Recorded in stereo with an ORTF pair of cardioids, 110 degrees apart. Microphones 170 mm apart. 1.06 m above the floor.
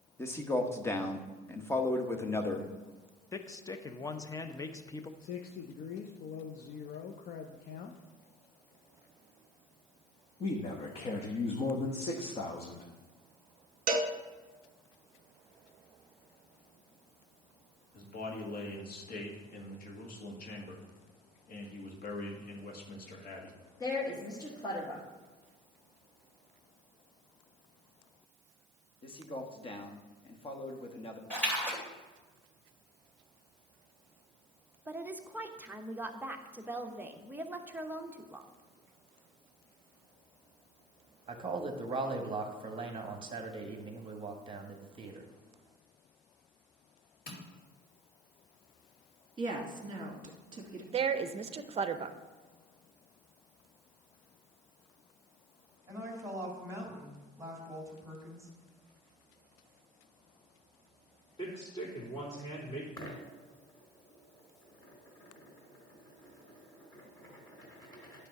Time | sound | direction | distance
0.2 | a man speaking | 15° left | 1.0 m
3.3 | a man speaking | 20° left | 0.8 m
5.2 | a man speaking | 60° left | 0.7 m
10.4 | a man speaking | 35° left | 1.0 m
13.9 | a cowbell | 50° right | 1.0 m
17.9 | a man speaking | 60° left | 1.9 m
23.8 | a woman speaking | 20° left | 1.7 m
29.0 | a man speaking | 30° left | 1.4 m
31.3 | a splash | 10° left | 2.5 m
34.9 | a woman speaking | 10° right | 0.9 m
41.3 | a man speaking | 30° right | 1.4 m
47.3 | tapping | 65° left | 2.5 m
49.4 | a woman speaking | 30° right | 2.5 m
50.9 | a woman speaking | 35° right | 0.7 m
55.9 | a woman speaking | 20° right | 2.5 m
61.4 | a man speaking | 20° left | 3 m
63.0 | a dropped coin | 25° left | 3.5 m